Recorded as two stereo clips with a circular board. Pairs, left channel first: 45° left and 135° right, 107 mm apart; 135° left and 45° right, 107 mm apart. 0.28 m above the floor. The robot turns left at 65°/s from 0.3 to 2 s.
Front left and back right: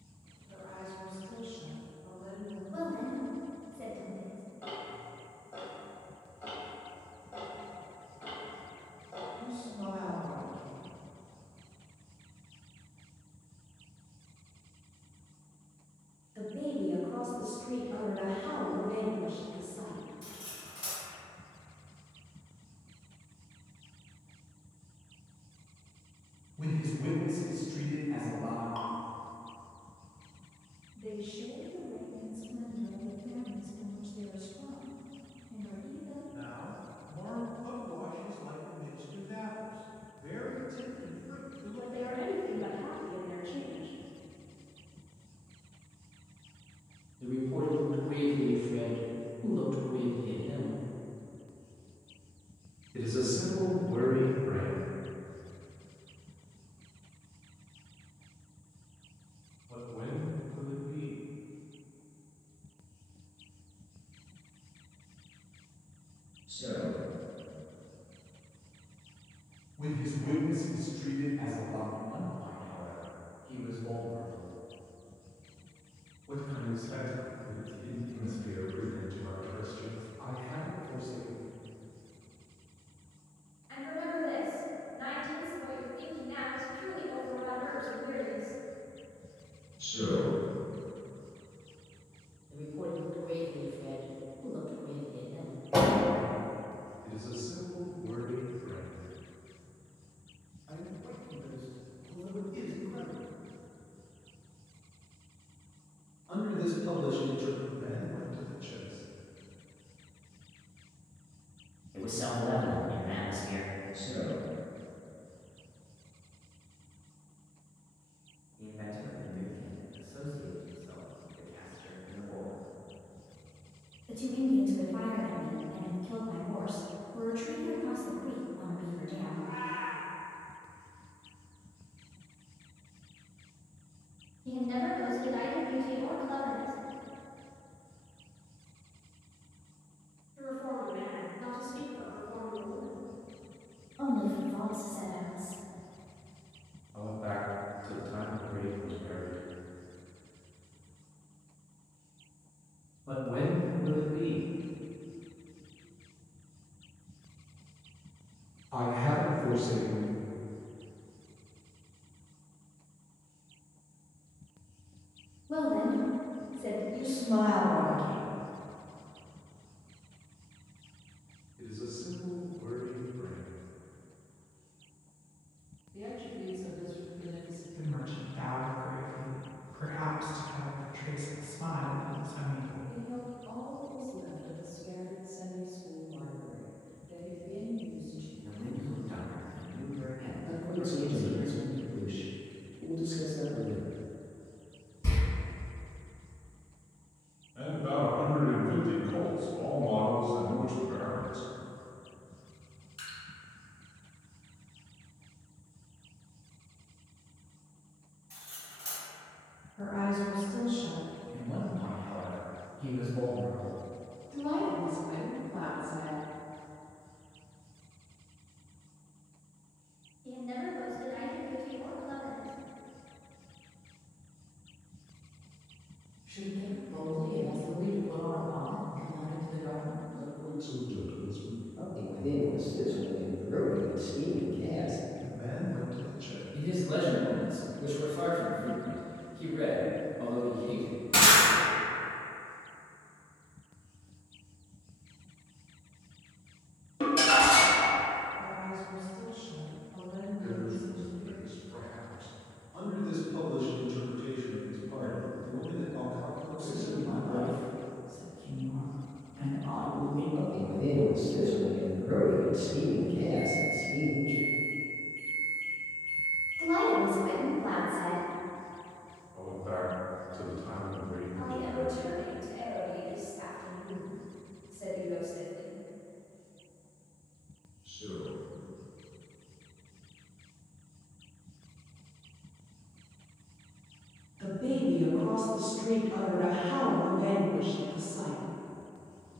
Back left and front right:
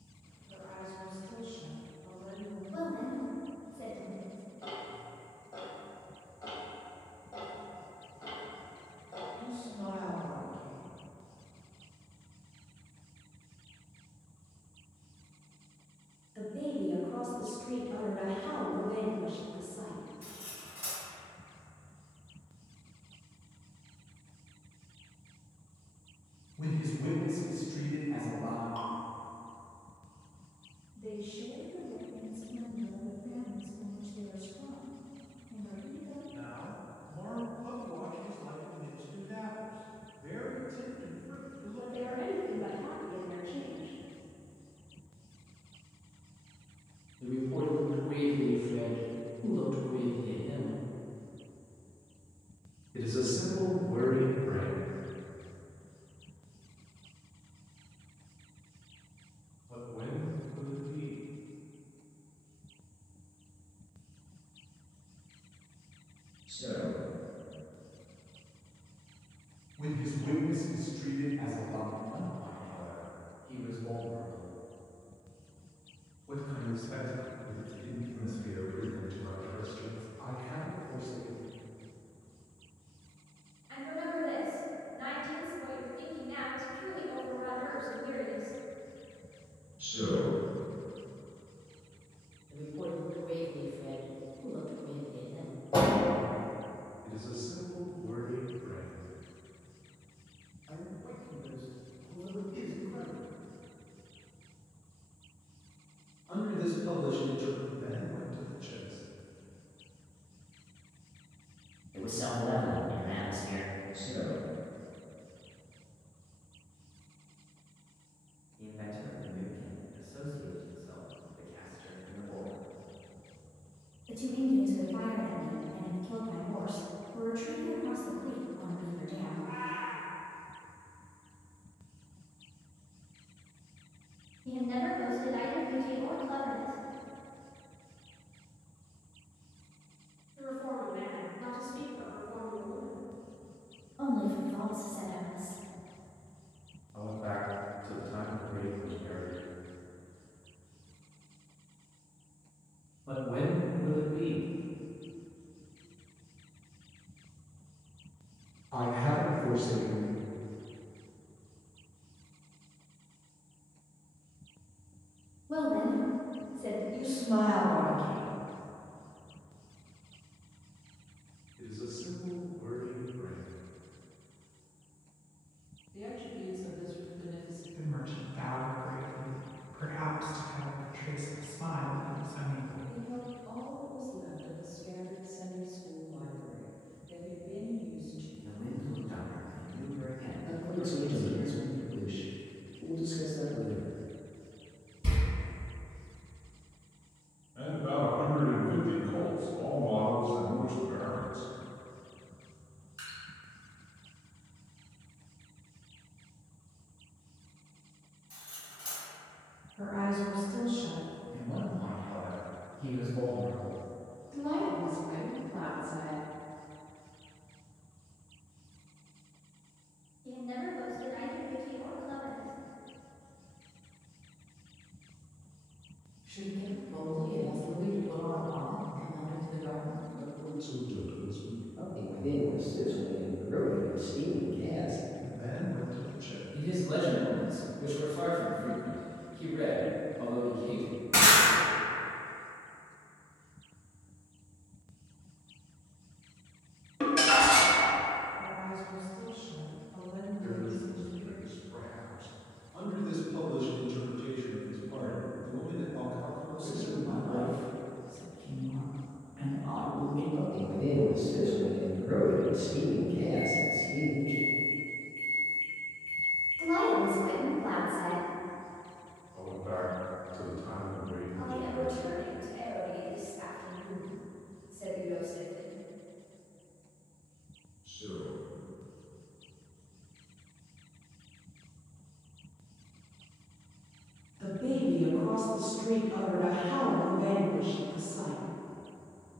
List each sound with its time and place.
0.5 s a woman speaking: 155° left, 2.0 m; by 2.6 s 55° left, 2.0 m
2.7 s a woman speaking: 155° left, 1.1 m
4.6 s ticking: 105° left, 0.6 m
9.3 s a woman speaking: 175° left, 0.9 m
16.4 s a woman speaking: 135° right, 0.9 m
20.2 s cutlery clinking: 20° left, 1.3 m
26.6 s a man speaking: 150° left, 1.1 m
28.8 s dripping: 135° left, 0.6 m
30.9 s a woman speaking: 120° left, 1.1 m
36.3 s a man speaking: 10° left, 1.9 m
41.8 s a woman speaking: 5° right, 1.4 m
47.2 s a woman speaking: 170° left, 1.0 m
52.9 s a man speaking: 135° left, 1.7 m
59.7 s a man speaking: 90° left, 1.4 m
66.5 s a man speaking: 135° right, 1.2 m
69.8 s a man speaking: 20° left, 1.5 m
71.9 s a man speaking: 10° left, 1.8 m
76.3 s a man speaking: 55° left, 1.7 m
80.2 s a man speaking: 90° left, 1.6 m
83.7 s a woman speaking: 5° right, 1.8 m
89.8 s a man speaking: 10° left, 1.1 m
92.5 s a woman speaking: 145° right, 0.9 m
95.7 s a door slam: 140° left, 1.0 m
97.0 s a man speaking: 10° left, 0.9 m
100.7 s a man speaking: 75° left, 1.3 m
106.3 s a man speaking: 95° left, 1.0 m
107.6 s a man speaking: 110° right, 1.1 m
111.9 s a man speaking: 95° left, 0.9 m
113.9 s a man speaking: 130° left, 1.2 m
118.6 s a man speaking: 65° left, 1.5 m
124.1 s a woman speaking: 110° left, 1.2 m
129.3 s a cat meowing: 75° left, 1.0 m
134.4 s a woman speaking: 100° right, 1.3 m
140.4 s a woman speaking: 30° right, 1.6 m
144.0 s a woman speaking: 95° left, 0.9 m
146.9 s a man speaking: 120° left, 0.9 m
153.1 s a man speaking: 45° left, 0.9 m
158.7 s a man speaking: 145° left, 1.5 m
165.5 s a woman speaking: 10° right, 1.2 m
166.9 s a woman speaking: 40° left, 1.1 m
171.6 s a man speaking: 140° right, 0.9 m
175.9 s a woman speaking: 150° right, 1.2 m
177.7 s a woman speaking: 55° left, 1.9 m
182.9 s a woman speaking: 150° right, 0.9 m
188.4 s a man speaking: 170° left, 1.2 m
190.4 s a man speaking: 75° left, 0.9 m
195.0 s a door slam: 15° right, 2.0 m
197.6 s a man speaking: 135° left, 1.0 m
203.0 s dripping: 15° left, 1.0 m
208.3 s cutlery clinking: 80° right, 1.1 m
209.8 s a woman speaking: 15° right, 2.0 m
211.3 s a man speaking: 130° left, 1.3 m
214.3 s a woman speaking: 85° right, 1.9 m
220.2 s a woman speaking: 135° left, 1.1 m
226.3 s a woman speaking: 40° left, 1.1 m
230.2 s a man speaking: 120° right, 1.0 m
231.8 s a man speaking: 20° left, 1.2 m
235.2 s a man speaking: 70° right, 1.8 m
236.5 s a man speaking: 45° left, 1.9 m
241.1 s breaking glass: 15° left, 1.6 m
247.0 s crumpling: 55° left, 0.8 m
248.4 s a woman speaking: 20° left, 2.0 m
250.4 s a man speaking: 45° right, 1.6 m
252.7 s a man speaking: 30° right, 2.0 m
256.6 s a woman speaking: 105° right, 1.5 m
260.3 s a man speaking: 85° right, 1.9 m
263.4 s a microwave: 85° left, 0.7 m
266.6 s a woman speaking: 30° right, 1.7 m
269.3 s a man speaking: 50° right, 1.3 m
271.4 s a woman speaking: 15° left, 1.7 m
277.8 s a man speaking: 70° right, 1.1 m
284.4 s a woman speaking: 25° right, 1.9 m